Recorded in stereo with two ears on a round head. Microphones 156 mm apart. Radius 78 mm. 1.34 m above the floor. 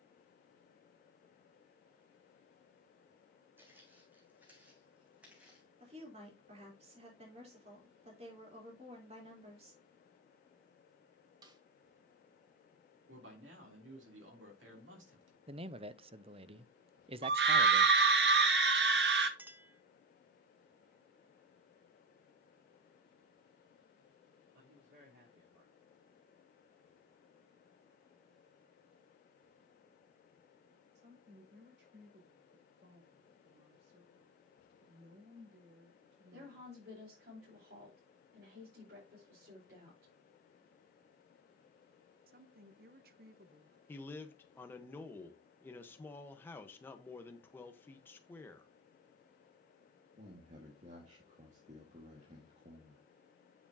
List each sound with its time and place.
3.6 s footsteps: 15° right (ahead or behind), 3 m; by 5.7 s 5° right (ahead or behind), 4 m
5.8 s a woman speaking: 40° right (ahead or behind), 3.5 m
11.4 s a snare drum: 25° right (ahead or behind), 1.5 m
13.1 s a man speaking: 85° right, 3.5 m
15.5 s a man speaking: 35° right (ahead or behind), 0.5 m
17.2 s a scream: 75° right (ahead or behind), 1.9 m
19.4 s a clink: 10° right (ahead or behind), 0.6 m
24.5 s a man speaking: 85° right, 3.5 m
30.9 s a woman speaking: 80° right, 5 m
36.3 s a woman speaking: 70° right (ahead or behind), 4.5 m
42.3 s a woman speaking: 60° right (ahead or behind), 0.8 m
43.9 s a man speaking: 15° left (ahead or behind), 1.2 m
50.2 s a man speaking: 45° right (ahead or behind), 1.9 m